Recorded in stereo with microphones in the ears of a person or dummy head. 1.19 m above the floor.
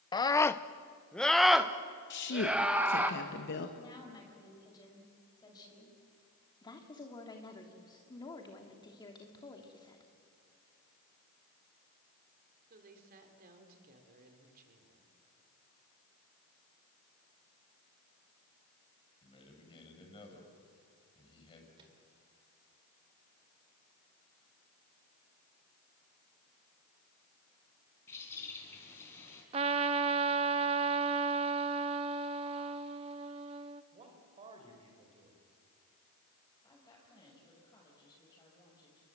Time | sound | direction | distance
0.1 | a scream | 20° left (ahead or behind) | 0.6 m
2.1 | a woman speaking | 55° left (ahead or behind) | 1.7 m
3.8 | a woman speaking | 15° left (ahead or behind) | 5.5 m
6.6 | a woman speaking | 20° left (ahead or behind) | 3 m
12.7 | a woman speaking | 50° right (ahead or behind) | 4 m
19.2 | a man speaking | 25° left (ahead or behind) | 7 m
21.8 | a microwave | 30° right (ahead or behind) | 4 m
28.1 | a bird | 10° left (ahead or behind) | 4.5 m
29.5 | a trumpet | 35° right (ahead or behind) | 0.8 m
33.9 | a man speaking | 30° right (ahead or behind) | 4.5 m
36.6 | a woman speaking | 15° left (ahead or behind) | 6 m